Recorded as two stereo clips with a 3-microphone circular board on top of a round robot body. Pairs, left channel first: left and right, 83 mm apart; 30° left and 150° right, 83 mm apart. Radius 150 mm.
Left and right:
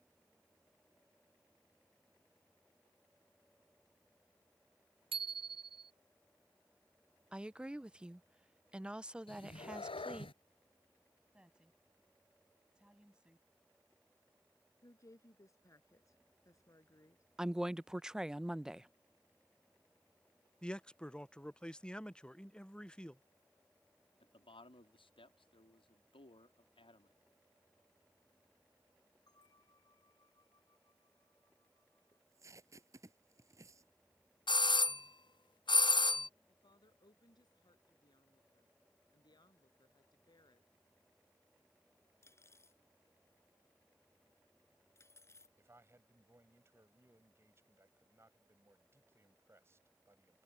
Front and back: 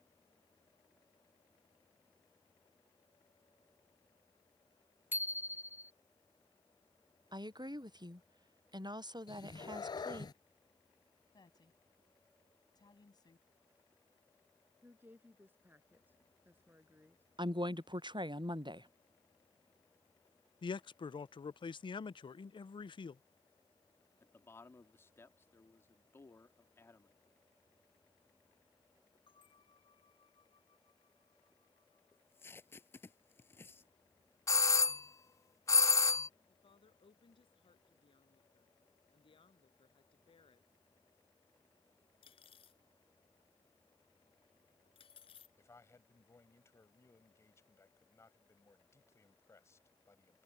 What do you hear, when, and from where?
5.1 s a bicycle bell: 80° right
7.3 s a woman speaking: 165° right
9.3 s a cat meowing: 70° left
11.3 s a woman speaking: 10° right
14.8 s a woman speaking: 140° left
17.4 s a woman speaking: 170° right
20.6 s a man speaking: 10° left
24.2 s a man speaking: 95° left
29.3 s a bell: 50° left
32.1 s tape being pulled: 35° right
34.5 s a doorbell: 80° left
36.5 s a woman speaking: 50° left
42.2 s cutlery clinking: 30° left
45.6 s a man speaking: 30° right